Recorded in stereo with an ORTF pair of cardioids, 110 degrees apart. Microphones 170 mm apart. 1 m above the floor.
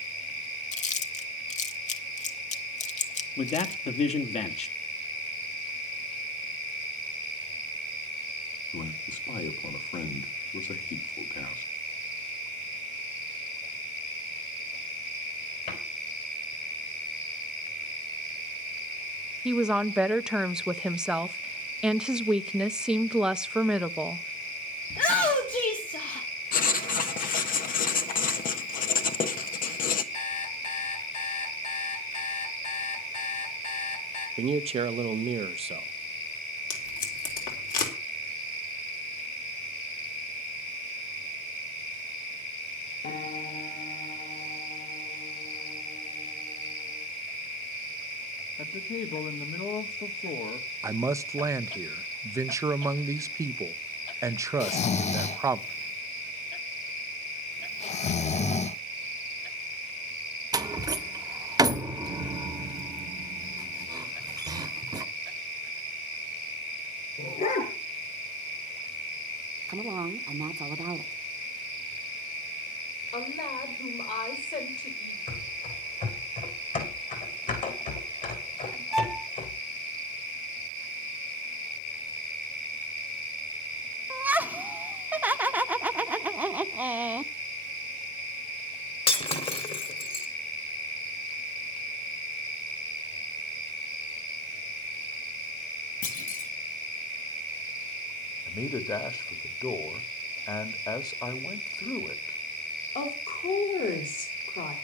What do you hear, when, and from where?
0.7 s chewing: 50° left, 1.5 m
3.4 s a man speaking: 40° left, 1.7 m
8.7 s a man speaking: 55° left, 2.5 m
15.7 s a cupboard door: 60° left, 5.5 m
19.4 s a woman speaking: 5° right, 0.7 m
24.9 s a shout: 60° left, 2 m
26.5 s writing: 65° left, 1.1 m
30.1 s an alarm clock: 45° left, 3.5 m
34.4 s a man speaking: 40° right, 0.7 m
36.7 s tape being pulled: 65° left, 4 m
43.0 s a piano: 65° left, 6.5 m
48.6 s a man speaking: 55° left, 1.8 m
50.8 s a man speaking: 20° right, 0.6 m
54.6 s snoring: 45° left, 0.5 m
60.5 s a door slam: 25° right, 1.2 m
67.2 s a dog barking: 45° left, 5 m
69.7 s a woman speaking: 25° right, 1.1 m
73.1 s a woman speaking: 50° left, 4 m
75.3 s running footsteps: 55° left, 4.5 m
78.9 s a violin: straight ahead, 0.8 m
84.1 s laughter: 10° right, 1.0 m
89.1 s breaking glass: 35° left, 2 m
96.0 s a clunk: 60° left, 2.5 m
98.5 s a man speaking: 25° left, 1.7 m
103.0 s a woman speaking: 60° left, 3.5 m